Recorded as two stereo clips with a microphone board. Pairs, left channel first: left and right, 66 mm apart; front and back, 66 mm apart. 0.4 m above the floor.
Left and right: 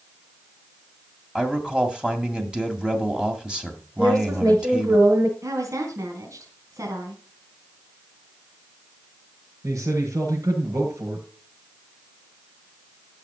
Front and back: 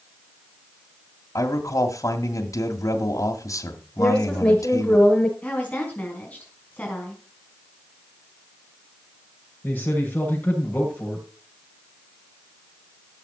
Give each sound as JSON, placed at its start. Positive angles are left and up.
{"t": 1.4, "sound": "a man speaking", "azimuth_deg": -15, "distance_m": 2.0}
{"t": 4.0, "sound": "a woman speaking", "azimuth_deg": -70, "distance_m": 7.0}
{"t": 5.4, "sound": "a woman speaking", "azimuth_deg": -65, "distance_m": 4.0}
{"t": 9.6, "sound": "a man speaking", "azimuth_deg": -60, "distance_m": 7.0}